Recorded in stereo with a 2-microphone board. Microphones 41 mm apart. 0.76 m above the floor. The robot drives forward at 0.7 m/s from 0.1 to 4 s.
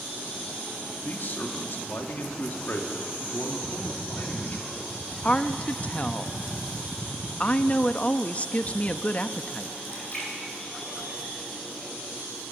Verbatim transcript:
These serpents biting into his prey form a form of fighting each other. Hard to tell. I know it always gives me a good appetite.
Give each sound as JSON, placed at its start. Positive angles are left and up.
{"t": 1.0, "sound": "a man speaking", "side_deg": 50, "distance_m": 1.8}
{"t": 5.2, "sound": "a woman speaking", "side_deg": 35, "distance_m": 0.6}
{"t": 9.9, "sound": "a splash", "side_deg": 55, "distance_m": 6.0}